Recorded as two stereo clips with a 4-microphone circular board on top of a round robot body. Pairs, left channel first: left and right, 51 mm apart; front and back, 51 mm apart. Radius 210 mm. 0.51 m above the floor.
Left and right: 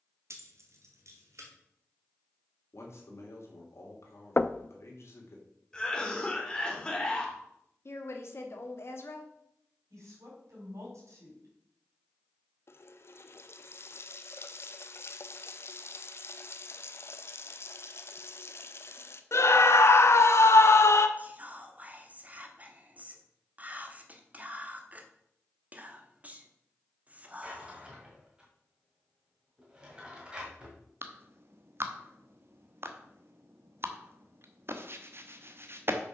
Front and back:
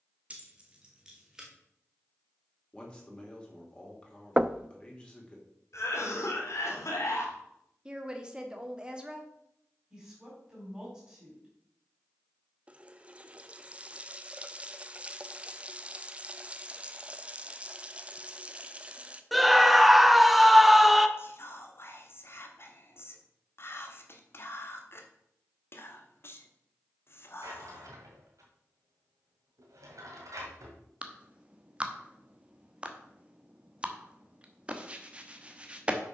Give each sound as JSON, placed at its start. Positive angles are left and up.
{"t": 0.3, "sound": "keys jangling", "azimuth_deg": -115, "distance_m": 1.3}
{"t": 2.7, "sound": "a man speaking", "azimuth_deg": 70, "distance_m": 3.0}
{"t": 4.4, "sound": "knocking", "azimuth_deg": 120, "distance_m": 0.6}
{"t": 5.7, "sound": "a cough", "azimuth_deg": 20, "distance_m": 2.5}
{"t": 7.8, "sound": "a woman speaking", "azimuth_deg": 110, "distance_m": 1.6}
{"t": 9.9, "sound": "a woman speaking", "azimuth_deg": -105, "distance_m": 4.5}
{"t": 12.7, "sound": "a running tap", "azimuth_deg": 115, "distance_m": 0.8}
{"t": 19.3, "sound": "a scream", "azimuth_deg": 95, "distance_m": 1.1}
{"t": 21.2, "sound": "whispering", "azimuth_deg": -35, "distance_m": 1.6}
{"t": 27.4, "sound": "a drawer", "azimuth_deg": -160, "distance_m": 1.9}
{"t": 31.0, "sound": "a clap", "azimuth_deg": -115, "distance_m": 1.1}